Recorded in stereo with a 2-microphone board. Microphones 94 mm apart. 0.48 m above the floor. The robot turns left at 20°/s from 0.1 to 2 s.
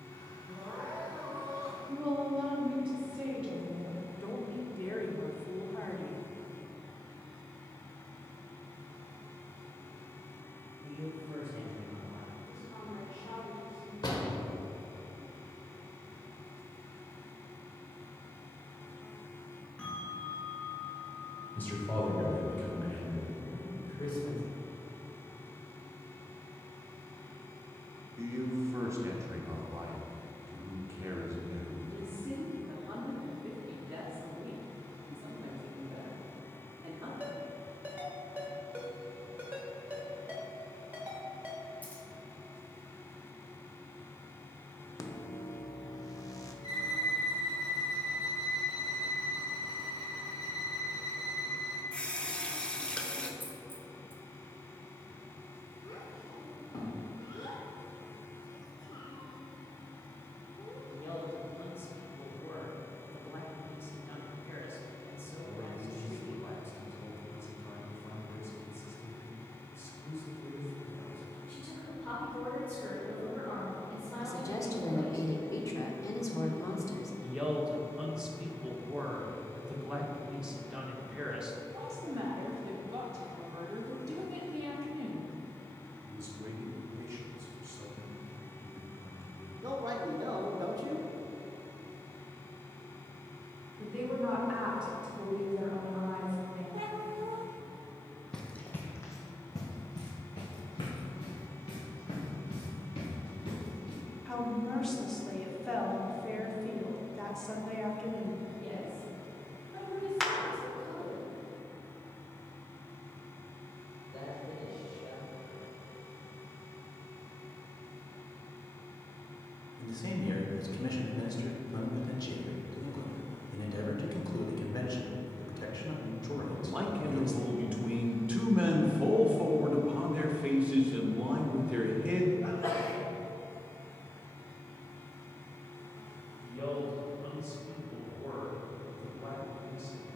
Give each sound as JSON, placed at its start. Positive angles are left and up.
{"t": 0.5, "sound": "crying", "side_deg": -5, "distance_m": 1.8}
{"t": 1.9, "sound": "a woman speaking", "side_deg": -10, "distance_m": 1.3}
{"t": 4.2, "sound": "a woman speaking", "side_deg": 25, "distance_m": 0.8}
{"t": 10.8, "sound": "a man speaking", "side_deg": -25, "distance_m": 1.5}
{"t": 12.5, "sound": "a woman speaking", "side_deg": 35, "distance_m": 1.2}
{"t": 14.0, "sound": "a door slam", "side_deg": 45, "distance_m": 1.1}
{"t": 19.8, "sound": "a bell", "side_deg": 15, "distance_m": 1.9}
{"t": 21.6, "sound": "a man speaking", "side_deg": 20, "distance_m": 1.5}
{"t": 23.4, "sound": "a man speaking", "side_deg": 55, "distance_m": 1.8}
{"t": 28.2, "sound": "a man speaking", "side_deg": -30, "distance_m": 0.9}
{"t": 31.9, "sound": "a woman speaking", "side_deg": -25, "distance_m": 1.1}
{"t": 37.2, "sound": "a ringtone", "side_deg": -20, "distance_m": 1.1}
{"t": 41.8, "sound": "scissors", "side_deg": 15, "distance_m": 1.6}
{"t": 45.0, "sound": "a microwave", "side_deg": 35, "distance_m": 0.6}
{"t": 46.6, "sound": "a violin", "side_deg": 45, "distance_m": 1.4}
{"t": 51.9, "sound": "a running tap", "side_deg": 15, "distance_m": 0.6}
{"t": 53.4, "sound": "a dropped coin", "side_deg": -20, "distance_m": 0.8}
{"t": 55.8, "sound": "a child speaking", "side_deg": 40, "distance_m": 1.0}
{"t": 60.9, "sound": "a man speaking", "side_deg": 25, "distance_m": 1.2}
{"t": 65.4, "sound": "a man speaking", "side_deg": 25, "distance_m": 1.5}
{"t": 71.5, "sound": "a woman speaking", "side_deg": 20, "distance_m": 1.6}
{"t": 74.2, "sound": "a woman speaking", "side_deg": 35, "distance_m": 0.9}
{"t": 77.2, "sound": "a man speaking", "side_deg": -5, "distance_m": 0.8}
{"t": 81.7, "sound": "a woman speaking", "side_deg": -35, "distance_m": 0.8}
{"t": 86.0, "sound": "a man speaking", "side_deg": -30, "distance_m": 1.1}
{"t": 89.6, "sound": "a man speaking", "side_deg": -40, "distance_m": 0.9}
{"t": 93.8, "sound": "a woman speaking", "side_deg": -10, "distance_m": 1.7}
{"t": 96.7, "sound": "a cat meowing", "side_deg": -70, "distance_m": 0.5}
{"t": 98.3, "sound": "running footsteps", "side_deg": 5, "distance_m": 0.8}
{"t": 104.2, "sound": "a woman speaking", "side_deg": 5, "distance_m": 1.0}
{"t": 108.6, "sound": "a woman speaking", "side_deg": 20, "distance_m": 1.3}
{"t": 110.2, "sound": "a clap", "side_deg": 0, "distance_m": 0.9}
{"t": 114.1, "sound": "a man speaking", "side_deg": 50, "distance_m": 1.5}
{"t": 119.8, "sound": "a man speaking", "side_deg": 45, "distance_m": 1.0}
{"t": 126.4, "sound": "a man speaking", "side_deg": -15, "distance_m": 1.0}
{"t": 132.4, "sound": "a sneeze", "side_deg": 30, "distance_m": 1.3}
{"t": 136.4, "sound": "a man speaking", "side_deg": 25, "distance_m": 2.0}